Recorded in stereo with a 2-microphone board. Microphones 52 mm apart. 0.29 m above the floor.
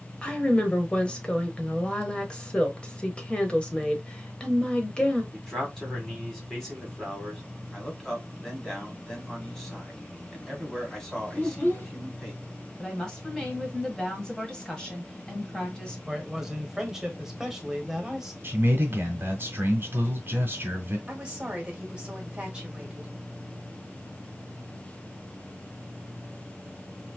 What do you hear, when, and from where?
0.2 s a woman speaking: 20° left (ahead or behind), 0.9 m
5.3 s a man speaking: 10° left (ahead or behind), 2 m
7.7 s a man speaking: 10° left (ahead or behind), 1.6 m
11.3 s a child speaking: 35° left (ahead or behind), 1.2 m
12.8 s a woman speaking: 15° left (ahead or behind), 1.5 m
16.1 s a man speaking: 10° right (ahead or behind), 1.0 m
18.4 s a man speaking: 45° right (ahead or behind), 1.5 m
21.1 s a woman speaking: 20° right (ahead or behind), 1.7 m